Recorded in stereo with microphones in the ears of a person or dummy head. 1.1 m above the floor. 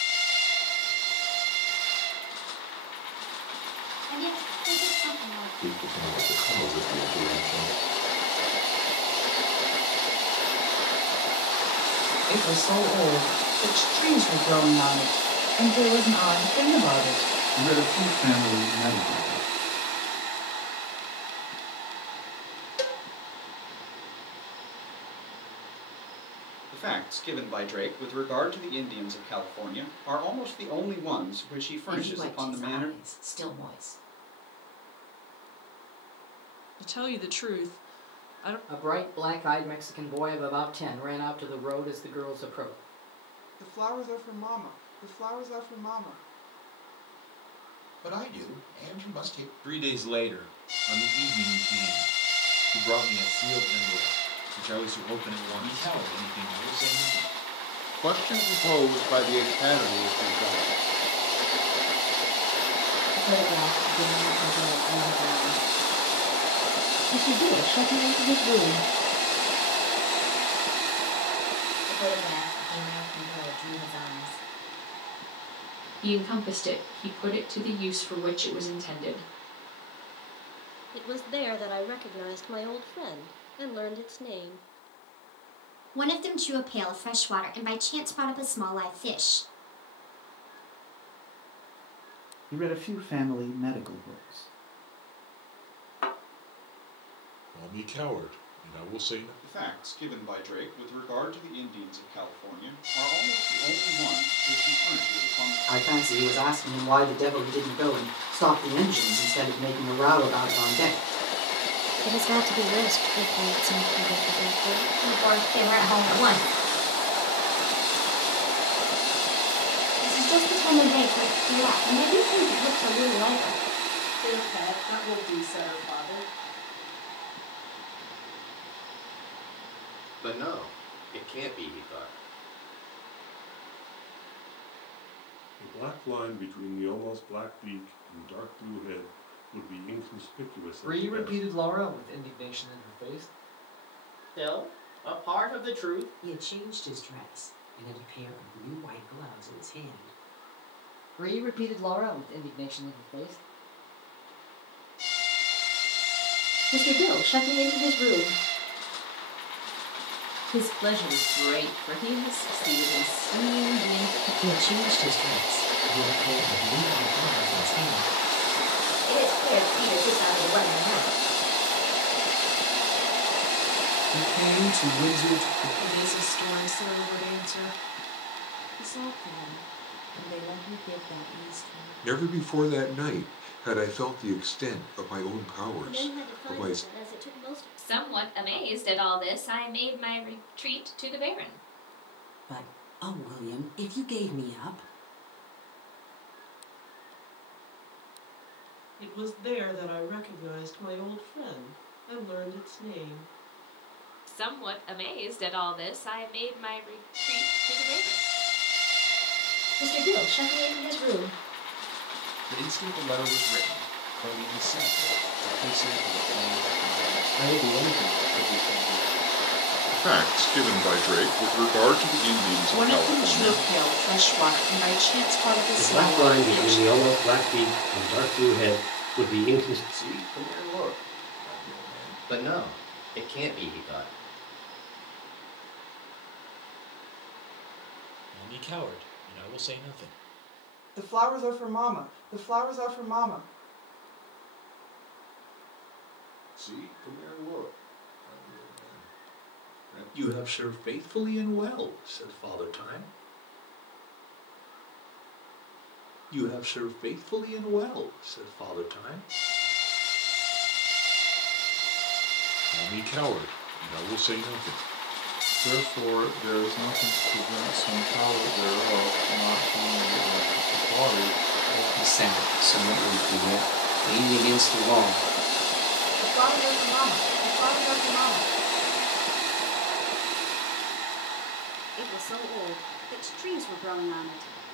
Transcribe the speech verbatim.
It was so old that trees were growing on it, and there was an odd thing about it. We read a few family medicine. The facts given by Drake with regard to the Indians of California are almost the only ones which he furnishes upon the manner. Eyes, still moist. To tell you the truth, I don't... A bright, black-eyed Mexican boy of about ten ran out to the road as the girls approached. The flowers are for Mama. The flowers are for Mama. But I do, and you must take... Three days later, on the evening he came, he brought me a sealed envelope, which I was to open at once. Tell anything I will say nothing. Question proposed by the Academy is resolved. If you do it, shut him into his room. The photograph of the American girl drew his eyes. He encompassed it. He put it to the use for which it was intended. It was there that I recognized my old friend and learned its name. One of them drew a pail of fresh water and by chance brought up a small live fish. He read a few family medical books. Call me coward, and I will say nothing. The facts given by Drake with regard to the Indians of California are almost the only ones which he furnishes upon the... I fancy he was asking him why the devil he didn't go and stop the engines instead of making a row about it on deck. It has got to be risked before it's included for Blackwood. Of course, they were at home at once. This is just the time of day for it to clear up, and I do think it looks a little lighter. Here, Pat, that will do, said her father. But no, it can't be, he thought. The black line between the almost black beak and dark blue head would be inconspicuous. Three, repeated Laura with indignation in her face. Still, a part of the truth. He had changed his dress and had a pair of blue-white gloves in his hand. Three, repeated Laura with indignation in her face. Mister Bill, shut me into his room. His pleasure was great, for he had succeeded in seeing the... He had changed his dress. He had a pair of blue-white gloves in his hand. It is clear that Peter just out of the wedding now. He came to Windsor to... It is a story, sir, would answer. He saw Paul, and they let him give that east one. Never before that night had I felt the extent of my own powers, of my... Somewhat amazed at all this, I made my retreat to the Baron. But, oh, William, if you gave me up... It was there that I recognized my old friend and learned its name. Somewhat amazed at all this, I made my retreat to the Baron. Mister Gill, shut me into his room. The instant the letter was written, Colleen sent it, replacing it with the name. I will do anything that we can do. The facts given by Drake with regard to the Indians of California. One of them drew a pail of fresh water, and by chance part of the small black line between the almost black beak and dark blue head would be inconsistent. See, come here and look. But no, it can't be, he thought. Call me coward, and I will say nothing. The flowers are for Mama. The flowers are for Mama. See, come here and look. You have served faithfully and well, said Father Time. You have served faithfully and well, said Father Time. Call me coward, and I will say nothing. Therefore, there is nothing to prevent some power thereof not being the body of the Senate, somewhat weakly, leaning against the wall. The flowers are for Mama. The flowers are for Mama. It was so old that trees were growing on it.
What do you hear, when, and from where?
4.1 s a woman speaking: 35° left (ahead or behind), 2.5 m
5.6 s a man speaking: 15° left (ahead or behind), 1.2 m
12.3 s a woman speaking: 35° left (ahead or behind), 2.5 m
17.6 s a man speaking: 15° left (ahead or behind), 1.9 m
22.8 s a cowbell: 50° left (ahead or behind), 0.9 m
26.7 s a man speaking: 10° left (ahead or behind), 1.2 m
31.9 s a woman speaking: 45° left (ahead or behind), 1.6 m
36.8 s a woman speaking: 70° left (ahead or behind), 0.6 m
38.7 s a man speaking: 15° right (ahead or behind), 0.9 m
43.6 s a woman speaking: 55° left (ahead or behind), 1.3 m
48.0 s a man speaking: 50° left (ahead or behind), 2 m
49.6 s a man speaking: 10° right (ahead or behind), 1.1 m
55.5 s a man speaking: 35° left (ahead or behind), 1.3 m
58.0 s a man speaking: 25° left (ahead or behind), 0.6 m
63.2 s a woman speaking: 15° left (ahead or behind), 1.1 m
67.1 s a woman speaking: 40° left (ahead or behind), 0.6 m
71.9 s a woman speaking: 20° left (ahead or behind), 1.9 m
76.0 s a woman speaking: centre (ahead or behind), 1.7 m
80.9 s a woman speaking: 25° left (ahead or behind), 0.6 m
86.0 s a woman speaking: 60° left (ahead or behind), 1.0 m
92.5 s a man speaking: 5° right (ahead or behind), 0.6 m
96.0 s a thud: 50° left (ahead or behind), 1.3 m
97.5 s a man speaking: 20° right (ahead or behind), 0.6 m
99.4 s a man speaking: 25° left (ahead or behind), 1.9 m
105.7 s a man speaking: 10° right (ahead or behind), 1.2 m
112.0 s a woman speaking: 15° right (ahead or behind), 0.6 m
115.0 s a woman speaking: 25° left (ahead or behind), 2 m
120.0 s a woman speaking: 15° left (ahead or behind), 1.2 m
124.2 s a woman speaking: 40° left (ahead or behind), 1.5 m
130.2 s a man speaking: 35° left (ahead or behind), 2 m
135.6 s a man speaking: 40° left (ahead or behind), 1.0 m
140.8 s a man speaking: 5° left (ahead or behind), 2 m
144.4 s a man speaking: 5° left (ahead or behind), 1.6 m
146.2 s a woman speaking: 35° left (ahead or behind), 1.7 m
151.2 s a man speaking: 45° left (ahead or behind), 0.7 m
156.7 s a woman speaking: 10° left (ahead or behind), 2.0 m
160.5 s a woman speaking: 45° left (ahead or behind), 1.2 m
164.4 s a woman speaking: 30° right (ahead or behind), 0.8 m
169.1 s a woman speaking: 15° left (ahead or behind), 2.5 m
174.1 s a man speaking: 35° left (ahead or behind), 0.9 m
175.8 s a woman speaking: 80° left, 1.3 m
178.8 s a woman speaking: 45° left (ahead or behind), 0.5 m
182.0 s a man speaking: 10° left (ahead or behind), 0.6 m
185.8 s a woman speaking: 50° left (ahead or behind), 1.5 m
187.8 s a woman speaking: 45° left (ahead or behind), 1.9 m
192.5 s a woman speaking: 10° left (ahead or behind), 0.8 m
199.0 s a woman speaking: 50° left (ahead or behind), 2 m
204.3 s a woman speaking: 5° left (ahead or behind), 0.7 m
209.8 s a woman speaking: 25° right (ahead or behind), 0.9 m
212.5 s a man speaking: 10° right (ahead or behind), 1.1 m
217.4 s a man speaking: 35° left (ahead or behind), 0.8 m
219.9 s a man speaking: 10° left (ahead or behind), 0.7 m
222.7 s a woman speaking: 35° left (ahead or behind), 1.4 m
225.8 s a man speaking: centre (ahead or behind), 1.9 m
229.9 s a man speaking: 10° right (ahead or behind), 1.4 m
232.3 s a man speaking: 30° left (ahead or behind), 2.5 m
238.3 s a man speaking: 30° right (ahead or behind), 0.5 m
241.0 s a woman speaking: 20° right (ahead or behind), 1.0 m
246.6 s a man speaking: 15° right (ahead or behind), 1.2 m
250.1 s a man speaking: 65° left (ahead or behind), 1.5 m
256.3 s a man speaking: 20° left (ahead or behind), 0.9 m
262.7 s a man speaking: 5° right (ahead or behind), 0.5 m
265.6 s a man speaking: 45° left (ahead or behind), 0.6 m
271.9 s a man speaking: 50° left (ahead or behind), 1.7 m
276.2 s a woman speaking: 50° right (ahead or behind), 0.7 m
282.0 s a woman speaking: 40° right (ahead or behind), 0.5 m